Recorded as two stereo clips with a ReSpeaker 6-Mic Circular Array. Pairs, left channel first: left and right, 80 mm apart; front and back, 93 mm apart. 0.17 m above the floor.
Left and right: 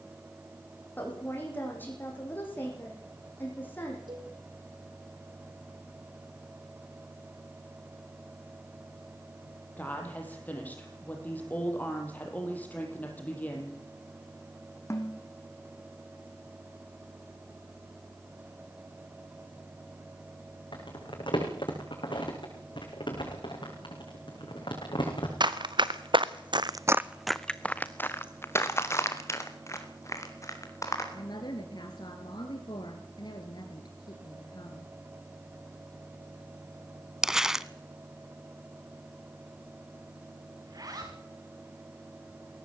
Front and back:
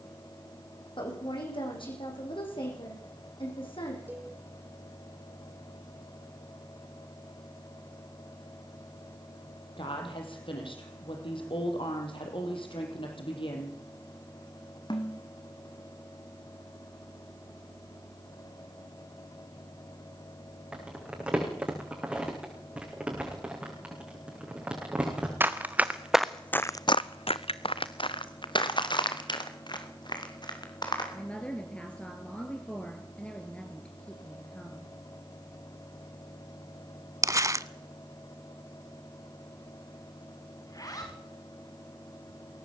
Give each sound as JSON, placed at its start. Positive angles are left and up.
{"t": 1.0, "sound": "a woman speaking", "azimuth_deg": 25, "distance_m": 9.0}
{"t": 4.1, "sound": "a cowbell", "azimuth_deg": -110, "distance_m": 4.5}
{"t": 9.8, "sound": "a woman speaking", "azimuth_deg": 20, "distance_m": 6.0}
{"t": 14.9, "sound": "a snare drum", "azimuth_deg": 35, "distance_m": 3.0}
{"t": 20.7, "sound": "crumpling", "azimuth_deg": 100, "distance_m": 5.5}
{"t": 25.4, "sound": "running footsteps", "azimuth_deg": -110, "distance_m": 1.9}
{"t": 31.1, "sound": "a woman speaking", "azimuth_deg": 75, "distance_m": 2.5}
{"t": 37.2, "sound": "crumpling", "azimuth_deg": -170, "distance_m": 0.5}
{"t": 40.6, "sound": "a zipper", "azimuth_deg": -50, "distance_m": 5.0}